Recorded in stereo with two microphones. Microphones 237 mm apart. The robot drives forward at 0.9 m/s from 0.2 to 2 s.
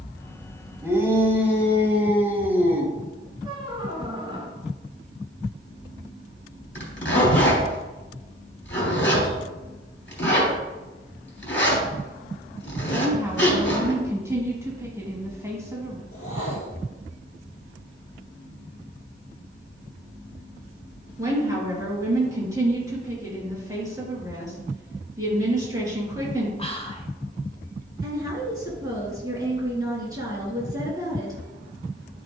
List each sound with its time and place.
0.8 s a shout: 10° right (ahead or behind), 2.0 m; by 2.9 s 5° right (ahead or behind), 2.5 m
3.4 s a squeak: 20° right (ahead or behind), 1.7 m
6.8 s a zipper: 50° left (ahead or behind), 3 m
12.9 s a woman speaking: 10° right (ahead or behind), 1.3 m
16.1 s a whoosh: 70° left (ahead or behind), 1.0 m
21.2 s a woman speaking: 15° right (ahead or behind), 3 m
26.6 s whispering: 25° left (ahead or behind), 1.1 m
28.0 s a woman speaking: 15° right (ahead or behind), 3 m